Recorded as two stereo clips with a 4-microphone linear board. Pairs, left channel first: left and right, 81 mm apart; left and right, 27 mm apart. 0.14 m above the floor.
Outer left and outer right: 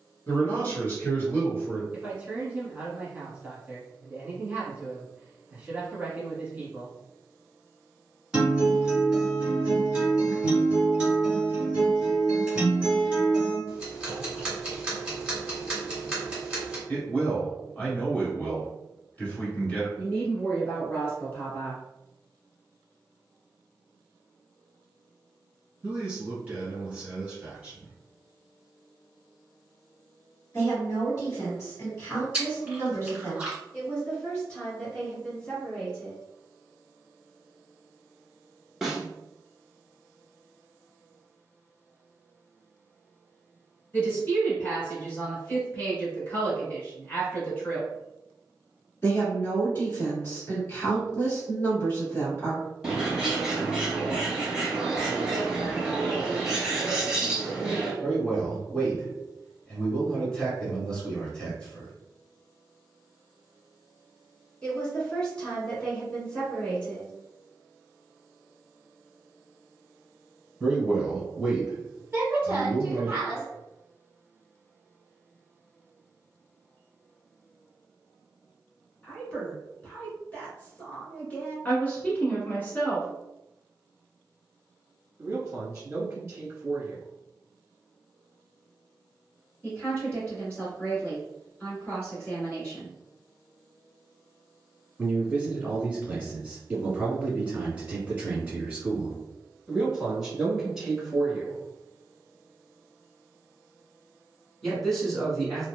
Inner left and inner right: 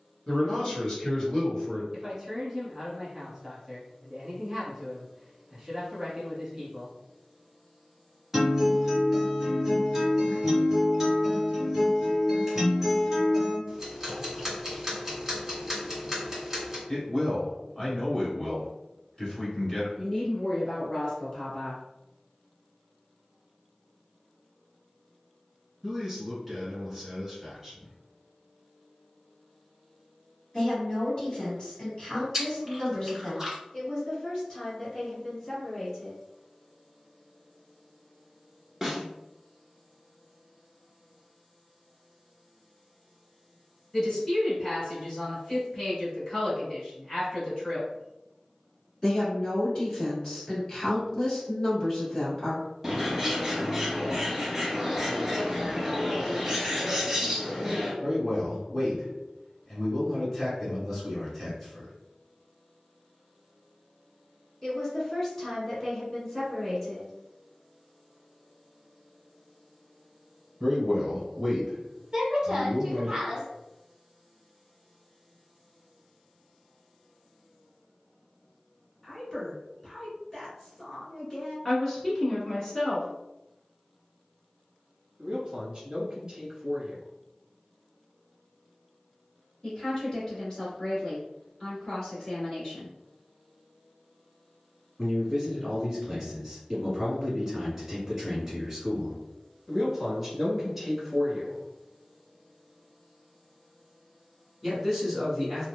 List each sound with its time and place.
0.3 s a man speaking: 25° left (ahead or behind), 2.0 m
1.9 s a man speaking: 20° right (ahead or behind), 1.1 m
8.3 s a guitar: 10° right (ahead or behind), 1.4 m
13.7 s ticking: 10° right (ahead or behind), 1.7 m
16.9 s a man speaking: 20° left (ahead or behind), 1.5 m
20.0 s a woman speaking: 25° left (ahead or behind), 1.6 m
25.8 s a man speaking: 20° right (ahead or behind), 1.7 m
30.5 s a woman speaking: 35° left (ahead or behind), 1.8 m
32.3 s chewing: 10° right (ahead or behind), 1.5 m
33.7 s a woman speaking: 15° left (ahead or behind), 1.9 m
38.8 s a snare drum: 5° right (ahead or behind), 0.8 m
43.9 s a woman speaking: 30° left (ahead or behind), 1.6 m
49.0 s a woman speaking: 30° left (ahead or behind), 1.5 m
52.8 s a bird: 10° right (ahead or behind), 1.1 m
58.0 s a man speaking: 15° left (ahead or behind), 1.3 m
64.6 s a woman speaking: 15° left (ahead or behind), 1.0 m
70.6 s a man speaking: 10° right (ahead or behind), 1.2 m
72.1 s a woman speaking: 20° right (ahead or behind), 1.1 m
79.0 s a woman speaking: 25° left (ahead or behind), 1.7 m
81.7 s a woman speaking: 25° left (ahead or behind), 1.1 m
85.2 s a man speaking: 25° right (ahead or behind), 1.2 m
89.6 s a woman speaking: 15° left (ahead or behind), 1.6 m
95.0 s a man speaking: 15° right (ahead or behind), 1.4 m
99.7 s a man speaking: 5° right (ahead or behind), 1.1 m
104.6 s a man speaking: 5° left (ahead or behind), 1.1 m